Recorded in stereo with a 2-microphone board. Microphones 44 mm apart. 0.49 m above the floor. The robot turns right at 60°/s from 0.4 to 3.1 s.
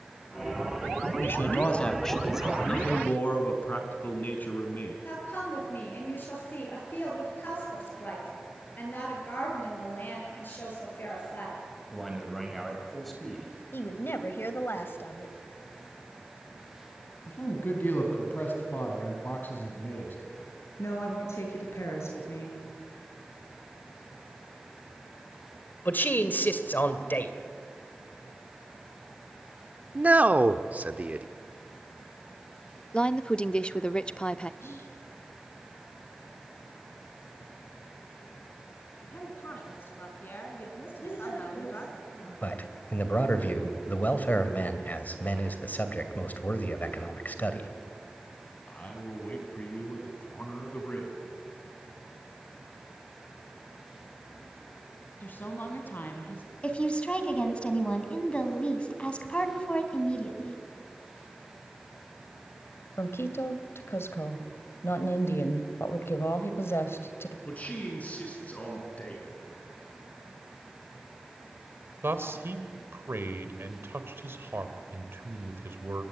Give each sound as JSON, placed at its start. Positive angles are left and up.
{"t": 1.2, "sound": "a woman speaking", "azimuth_deg": 115, "distance_m": 3.0}
{"t": 2.6, "sound": "a man speaking", "side_deg": 15, "distance_m": 4.5}
{"t": 5.0, "sound": "a woman speaking", "side_deg": 45, "distance_m": 10.0}
{"t": 11.9, "sound": "a man speaking", "side_deg": 5, "distance_m": 3.0}
{"t": 13.7, "sound": "a woman speaking", "side_deg": 55, "distance_m": 2.5}
{"t": 17.3, "sound": "a man speaking", "side_deg": 45, "distance_m": 4.0}
{"t": 20.8, "sound": "a woman speaking", "side_deg": 80, "distance_m": 7.5}
{"t": 25.9, "sound": "a man speaking", "side_deg": 45, "distance_m": 1.9}
{"t": 29.9, "sound": "a man speaking", "side_deg": -35, "distance_m": 1.1}
{"t": 32.9, "sound": "a woman speaking", "side_deg": 25, "distance_m": 0.7}
{"t": 34.6, "sound": "whispering", "side_deg": 70, "distance_m": 5.0}
{"t": 39.0, "sound": "a woman speaking", "side_deg": 50, "distance_m": 5.5}
{"t": 41.0, "sound": "a woman speaking", "side_deg": 70, "distance_m": 9.0}
{"t": 42.4, "sound": "a man speaking", "side_deg": 40, "distance_m": 2.5}
{"t": 48.7, "sound": "a man speaking", "side_deg": 35, "distance_m": 5.0}
{"t": 55.2, "sound": "a woman speaking", "side_deg": 45, "distance_m": 3.5}
{"t": 56.6, "sound": "a woman speaking", "side_deg": 25, "distance_m": 3.0}
{"t": 63.0, "sound": "a woman speaking", "side_deg": 70, "distance_m": 2.0}
{"t": 67.5, "sound": "a man speaking", "side_deg": 35, "distance_m": 7.0}
{"t": 72.0, "sound": "a man speaking", "side_deg": -60, "distance_m": 2.5}